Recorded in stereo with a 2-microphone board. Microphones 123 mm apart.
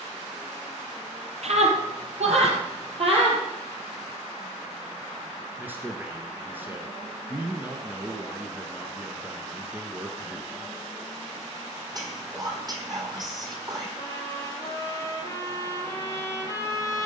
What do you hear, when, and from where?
1.4 s a scream: 60° right (ahead or behind), 2 m; by 3.4 s 45° right (ahead or behind), 2.5 m
5.6 s a man speaking: 15° right (ahead or behind), 1.2 m
11.9 s whispering: 35° right (ahead or behind), 3 m
13.9 s a trumpet: 25° left (ahead or behind), 3 m